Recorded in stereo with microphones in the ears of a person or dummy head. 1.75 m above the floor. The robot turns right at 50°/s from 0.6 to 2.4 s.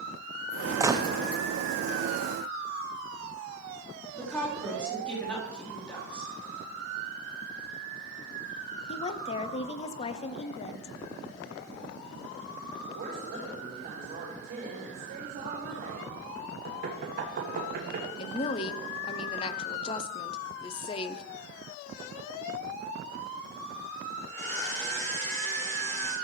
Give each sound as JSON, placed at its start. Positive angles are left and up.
{"t": 0.8, "sound": "a gunshot", "side_deg": -10, "distance_m": 0.7}
{"t": 4.2, "sound": "a woman speaking", "side_deg": 10, "distance_m": 4.0}
{"t": 8.9, "sound": "a woman speaking", "side_deg": 35, "distance_m": 0.7}
{"t": 12.8, "sound": "a woman speaking", "side_deg": -50, "distance_m": 5.0}
{"t": 16.6, "sound": "knocking", "side_deg": -55, "distance_m": 1.6}
{"t": 18.2, "sound": "a woman speaking", "side_deg": 30, "distance_m": 0.8}
{"t": 24.3, "sound": "a blender", "side_deg": 15, "distance_m": 2.5}